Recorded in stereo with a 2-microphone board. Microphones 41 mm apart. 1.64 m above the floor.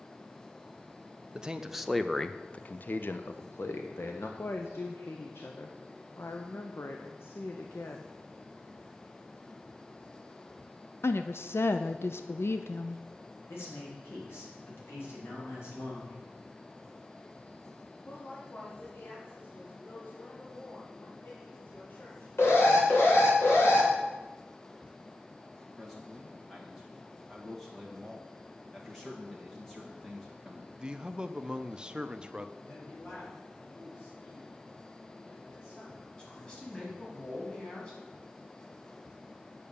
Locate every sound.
1.4 s a man speaking: 20° right (ahead or behind), 0.8 m; by 4.3 s 75° left (ahead or behind), 1.2 m
4.4 s a woman speaking: 75° left (ahead or behind), 0.9 m
11.0 s a woman speaking: 80° left, 0.5 m
13.5 s a man speaking: 85° left, 4 m
18.1 s a woman speaking: 60° left (ahead or behind), 1.9 m
22.4 s an alarm: 85° left, 2.5 m
25.8 s a man speaking: 15° left (ahead or behind), 1.5 m
30.8 s a man speaking: 25° right (ahead or behind), 0.5 m
32.6 s a man speaking: 85° left, 6 m
36.2 s a man speaking: 30° left (ahead or behind), 4.5 m